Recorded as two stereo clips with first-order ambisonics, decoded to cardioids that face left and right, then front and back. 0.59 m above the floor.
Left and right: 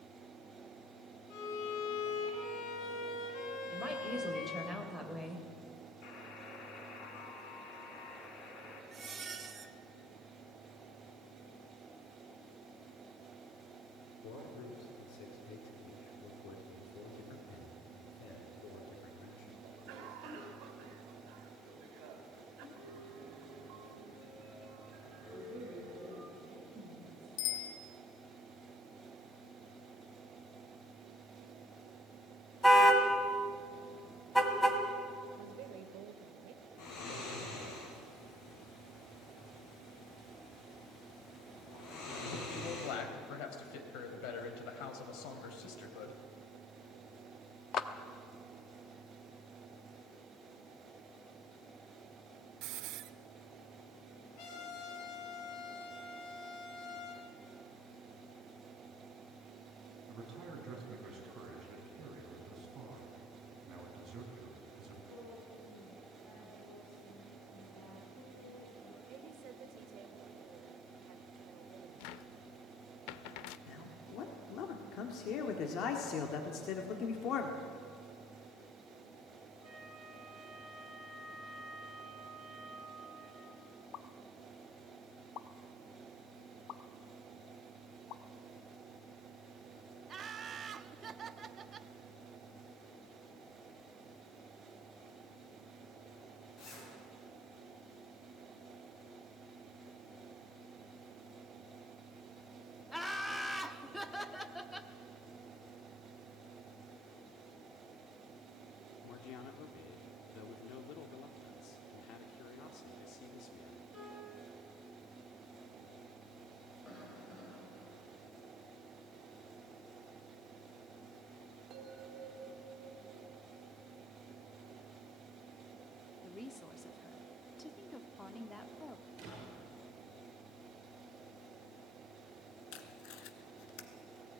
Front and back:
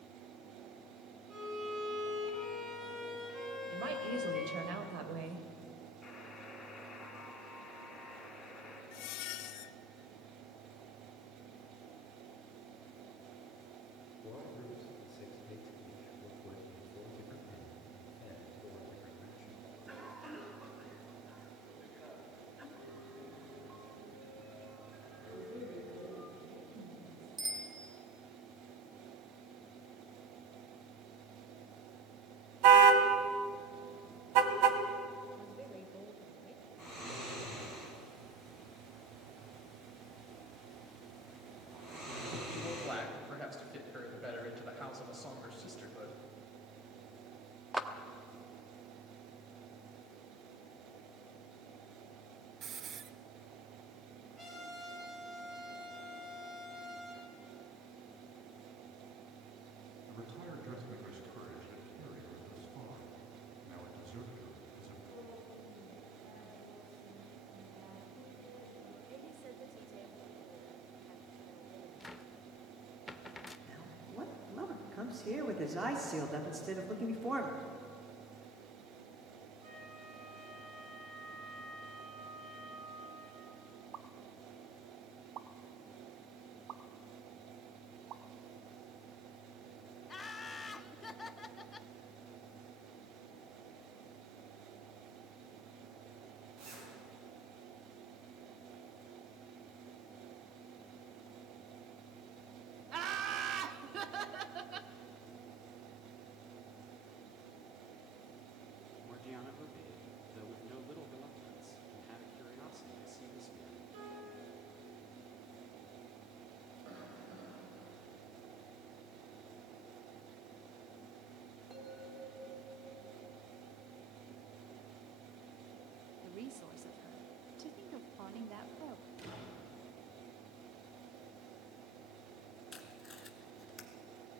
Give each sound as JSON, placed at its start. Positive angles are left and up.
{"t": 1.3, "sound": "a violin", "azimuth_deg": 115, "distance_m": 4.0}
{"t": 3.7, "sound": "a woman speaking", "azimuth_deg": 170, "distance_m": 2.5}
{"t": 6.0, "sound": "a buzzer", "azimuth_deg": 85, "distance_m": 5.0}
{"t": 8.9, "sound": "a squeak", "azimuth_deg": -15, "distance_m": 1.1}
{"t": 14.2, "sound": "a man speaking", "azimuth_deg": 90, "distance_m": 5.5}
{"t": 19.6, "sound": "a cough", "azimuth_deg": -105, "distance_m": 3.5}
{"t": 22.8, "sound": "a piano", "azimuth_deg": -105, "distance_m": 4.0}
{"t": 25.3, "sound": "a woman speaking", "azimuth_deg": -170, "distance_m": 6.0}
{"t": 27.4, "sound": "a bicycle bell", "azimuth_deg": 105, "distance_m": 2.5}
{"t": 32.6, "sound": "a car horn", "azimuth_deg": 180, "distance_m": 2.0}
{"t": 35.4, "sound": "a woman speaking", "azimuth_deg": -100, "distance_m": 2.0}
{"t": 36.8, "sound": "snoring", "azimuth_deg": 125, "distance_m": 6.5}
{"t": 42.5, "sound": "a man speaking", "azimuth_deg": 100, "distance_m": 3.0}
{"t": 47.7, "sound": "a clap", "azimuth_deg": 100, "distance_m": 0.9}
{"t": 52.6, "sound": "a hiss", "azimuth_deg": -120, "distance_m": 0.6}
{"t": 54.4, "sound": "a trumpet", "azimuth_deg": 105, "distance_m": 6.0}
{"t": 60.1, "sound": "a man speaking", "azimuth_deg": -155, "distance_m": 4.0}
{"t": 65.1, "sound": "a woman speaking", "azimuth_deg": 160, "distance_m": 5.0}
{"t": 69.1, "sound": "a woman speaking", "azimuth_deg": -135, "distance_m": 1.7}
{"t": 72.0, "sound": "a cupboard door", "azimuth_deg": 85, "distance_m": 0.6}
{"t": 73.7, "sound": "a man speaking", "azimuth_deg": 115, "distance_m": 1.7}
{"t": 79.6, "sound": "a flute", "azimuth_deg": -165, "distance_m": 6.5}
{"t": 83.9, "sound": "a pop", "azimuth_deg": 135, "distance_m": 0.7}
{"t": 90.1, "sound": "laughter", "azimuth_deg": -65, "distance_m": 0.6}
{"t": 96.6, "sound": "a zipper", "azimuth_deg": 150, "distance_m": 6.0}
{"t": 102.9, "sound": "laughter", "azimuth_deg": 180, "distance_m": 0.9}
{"t": 109.0, "sound": "a man speaking", "azimuth_deg": 110, "distance_m": 1.1}
{"t": 113.9, "sound": "a piano", "azimuth_deg": 175, "distance_m": 4.0}
{"t": 116.8, "sound": "a cough", "azimuth_deg": 165, "distance_m": 3.5}
{"t": 121.7, "sound": "a bell", "azimuth_deg": -110, "distance_m": 1.9}
{"t": 126.2, "sound": "a woman speaking", "azimuth_deg": 170, "distance_m": 0.9}
{"t": 129.1, "sound": "a door slam", "azimuth_deg": -130, "distance_m": 8.5}
{"t": 132.7, "sound": "tape being pulled", "azimuth_deg": 80, "distance_m": 1.3}